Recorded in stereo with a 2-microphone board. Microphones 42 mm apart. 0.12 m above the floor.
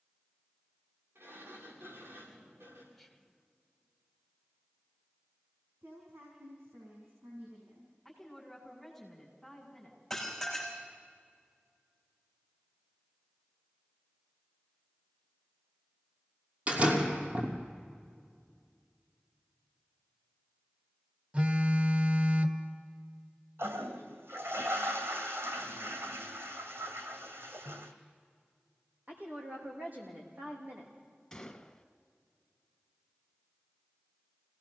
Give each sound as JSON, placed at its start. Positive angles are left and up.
{"t": 1.1, "sound": "a sliding door", "side_deg": -70, "distance_m": 7.5}
{"t": 2.9, "sound": "whispering", "side_deg": 0, "distance_m": 1.3}
{"t": 5.8, "sound": "a woman speaking", "side_deg": -80, "distance_m": 5.5}
{"t": 8.1, "sound": "a woman speaking", "side_deg": 5, "distance_m": 8.0}
{"t": 10.1, "sound": "dishes clattering", "side_deg": 5, "distance_m": 6.0}
{"t": 16.7, "sound": "a door slam", "side_deg": -40, "distance_m": 3.0}
{"t": 21.3, "sound": "a phone buzzing", "side_deg": -30, "distance_m": 1.5}
{"t": 23.6, "sound": "a toilet flushing", "side_deg": -75, "distance_m": 2.0}
{"t": 29.1, "sound": "a woman speaking", "side_deg": -45, "distance_m": 6.0}
{"t": 31.3, "sound": "a gunshot", "side_deg": 15, "distance_m": 1.3}